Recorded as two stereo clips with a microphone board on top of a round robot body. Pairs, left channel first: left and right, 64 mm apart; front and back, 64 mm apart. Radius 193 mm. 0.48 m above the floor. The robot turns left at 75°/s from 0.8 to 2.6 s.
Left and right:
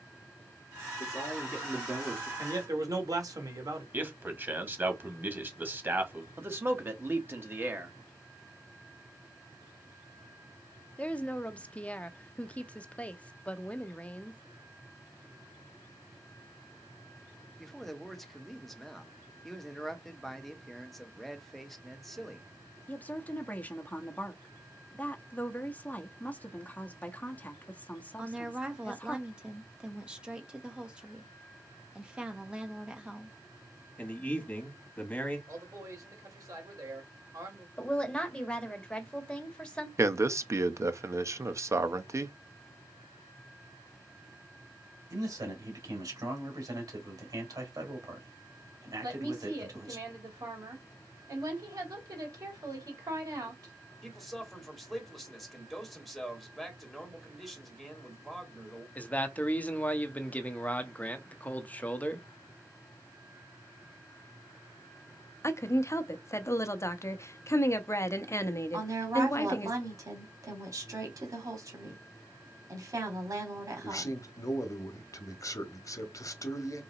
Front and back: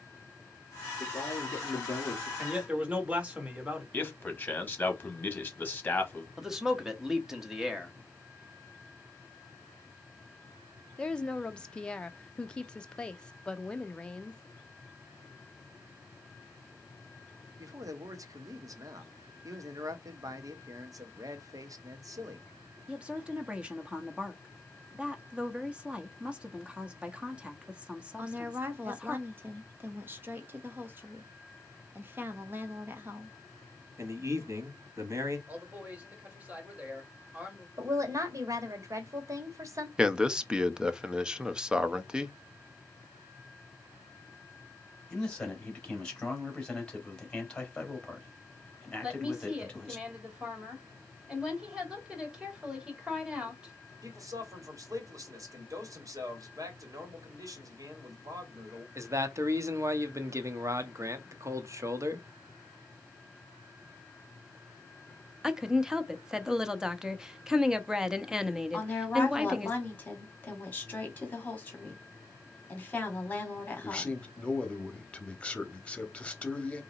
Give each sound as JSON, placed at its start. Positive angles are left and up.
{"t": 1.0, "sound": "a man speaking", "azimuth_deg": 60, "distance_m": 2.5}
{"t": 2.4, "sound": "a man speaking", "azimuth_deg": -95, "distance_m": 1.9}
{"t": 3.9, "sound": "a man speaking", "azimuth_deg": -50, "distance_m": 1.7}
{"t": 6.4, "sound": "a man speaking", "azimuth_deg": -100, "distance_m": 1.5}
{"t": 11.0, "sound": "a woman speaking", "azimuth_deg": 55, "distance_m": 0.7}
{"t": 17.6, "sound": "a man speaking", "azimuth_deg": 175, "distance_m": 1.1}
{"t": 22.9, "sound": "a woman speaking", "azimuth_deg": 125, "distance_m": 1.2}
{"t": 28.2, "sound": "a woman speaking", "azimuth_deg": -155, "distance_m": 1.4}
{"t": 34.0, "sound": "a man speaking", "azimuth_deg": 155, "distance_m": 1.9}
{"t": 35.5, "sound": "a man speaking", "azimuth_deg": -110, "distance_m": 3.0}
{"t": 37.8, "sound": "a woman speaking", "azimuth_deg": 165, "distance_m": 1.9}
{"t": 40.0, "sound": "a man speaking", "azimuth_deg": -105, "distance_m": 0.8}
{"t": 45.1, "sound": "a man speaking", "azimuth_deg": -75, "distance_m": 2.5}
{"t": 49.0, "sound": "a woman speaking", "azimuth_deg": -105, "distance_m": 3.0}
{"t": 54.0, "sound": "a man speaking", "azimuth_deg": 180, "distance_m": 2.0}
{"t": 59.0, "sound": "a man speaking", "azimuth_deg": 155, "distance_m": 1.1}
{"t": 65.4, "sound": "a woman speaking", "azimuth_deg": 100, "distance_m": 0.8}
{"t": 68.7, "sound": "a woman speaking", "azimuth_deg": -65, "distance_m": 2.0}
{"t": 73.8, "sound": "a man speaking", "azimuth_deg": 70, "distance_m": 1.1}